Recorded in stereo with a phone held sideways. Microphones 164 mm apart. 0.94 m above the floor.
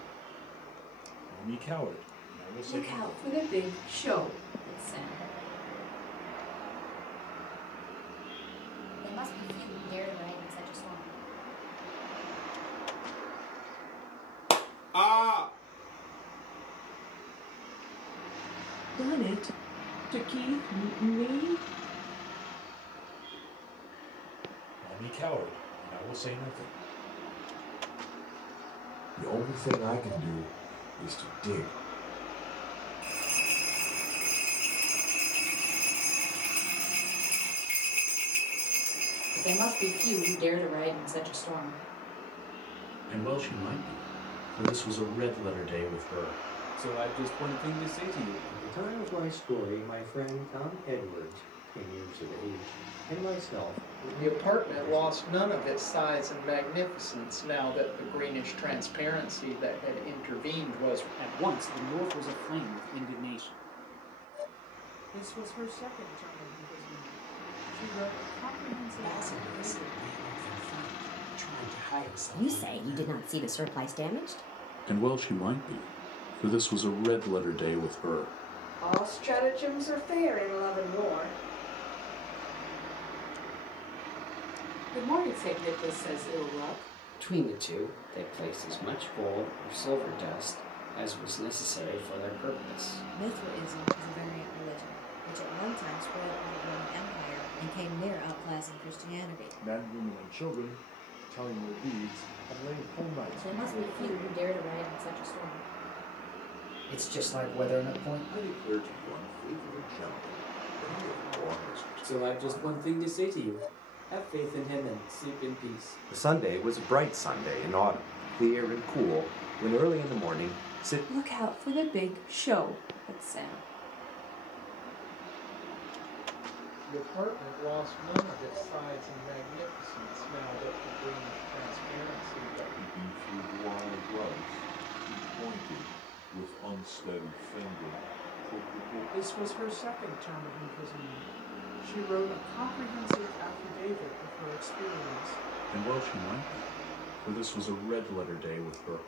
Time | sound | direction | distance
1.3 | a man speaking | 15° right (ahead or behind) | 0.7 m
2.7 | a woman speaking | 10° left (ahead or behind) | 2.5 m
8.9 | a woman speaking | 35° left (ahead or behind) | 3 m
14.5 | a scream | 35° left (ahead or behind) | 0.8 m
18.9 | a woman speaking | 25° left (ahead or behind) | 0.8 m
24.8 | a man speaking | 25° left (ahead or behind) | 1.4 m
29.2 | a man speaking | 25° left (ahead or behind) | 1.4 m
33.0 | a bell | 10° right (ahead or behind) | 1.0 m
39.4 | a woman speaking | 40° right (ahead or behind) | 2 m
43.1 | a man speaking | centre (ahead or behind) | 2.5 m
46.8 | a man speaking | 5° left (ahead or behind) | 0.8 m
48.5 | a man speaking | 25° left (ahead or behind) | 2.5 m
54.2 | a woman speaking | 70° left (ahead or behind) | 1.4 m
61.2 | a man speaking | 25° right (ahead or behind) | 0.8 m
65.1 | a woman speaking | 15° left (ahead or behind) | 1.2 m
68.9 | a woman speaking | 45° left (ahead or behind) | 3 m
72.3 | a woman speaking | 20° left (ahead or behind) | 0.7 m
74.9 | a man speaking | 30° left (ahead or behind) | 0.5 m
78.8 | a woman speaking | 45° left (ahead or behind) | 1.8 m
84.9 | a woman speaking | centre (ahead or behind) | 1.5 m
87.2 | a man speaking | 30° left (ahead or behind) | 0.7 m
93.2 | a woman speaking | 55° left (ahead or behind) | 0.7 m
99.6 | a man speaking | 25° left (ahead or behind) | 0.5 m
103.3 | a woman speaking | 10° right (ahead or behind) | 1.4 m
106.9 | a man speaking | 5° left (ahead or behind) | 2.5 m
108.3 | a man speaking | 40° left (ahead or behind) | 1.8 m
112.0 | a man speaking | 25° left (ahead or behind) | 2.5 m
116.1 | a man speaking | 20° right (ahead or behind) | 0.5 m
121.1 | a woman speaking | 20° right (ahead or behind) | 0.9 m
126.9 | a woman speaking | 70° right (ahead or behind) | 1.2 m
132.8 | a man speaking | 20° left (ahead or behind) | 1.4 m
139.1 | a woman speaking | 5° left (ahead or behind) | 2 m
145.7 | a man speaking | 30° left (ahead or behind) | 2.5 m